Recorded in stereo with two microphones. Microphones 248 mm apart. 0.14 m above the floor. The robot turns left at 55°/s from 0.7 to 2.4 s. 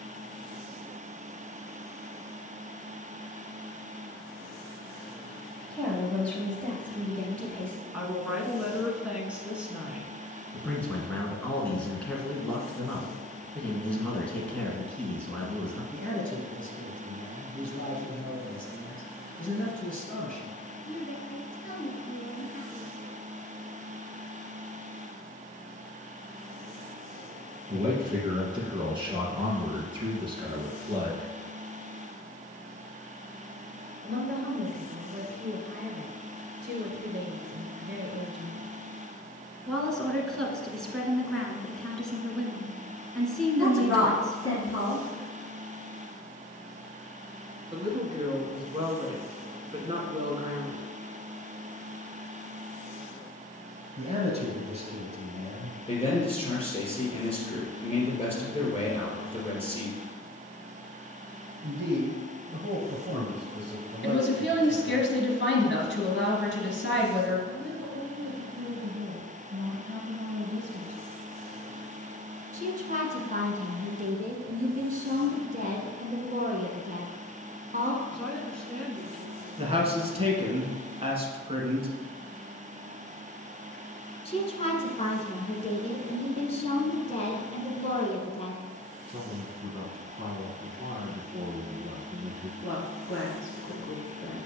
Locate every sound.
5.7 s a woman speaking: 5° left (ahead or behind), 2 m
7.9 s a woman speaking: 5° right (ahead or behind), 1.1 m
10.5 s a man speaking: 5° left (ahead or behind), 1.5 m
15.9 s a man speaking: 5° left (ahead or behind), 2.5 m
20.9 s a woman speaking: 35° left (ahead or behind), 2 m
27.7 s a man speaking: 20° right (ahead or behind), 1.5 m
34.0 s a woman speaking: 45° right (ahead or behind), 1.7 m
39.7 s a woman speaking: centre (ahead or behind), 1.3 m
43.6 s a woman speaking: 55° left (ahead or behind), 3 m
47.7 s a woman speaking: 20° right (ahead or behind), 1.4 m
54.0 s a man speaking: 25° right (ahead or behind), 2.5 m
55.9 s a man speaking: 25° left (ahead or behind), 2.5 m
61.6 s a man speaking: 45° right (ahead or behind), 1.7 m
64.0 s a woman speaking: 45° left (ahead or behind), 2.0 m
67.5 s a woman speaking: 45° right (ahead or behind), 2 m
72.5 s a woman speaking: 35° right (ahead or behind), 1.2 m
78.1 s a woman speaking: 5° left (ahead or behind), 1.1 m
79.6 s a man speaking: 25° right (ahead or behind), 1.3 m
84.2 s a woman speaking: 25° left (ahead or behind), 1.3 m
89.1 s a man speaking: 25° right (ahead or behind), 1.1 m
92.6 s a woman speaking: 55° left (ahead or behind), 2.5 m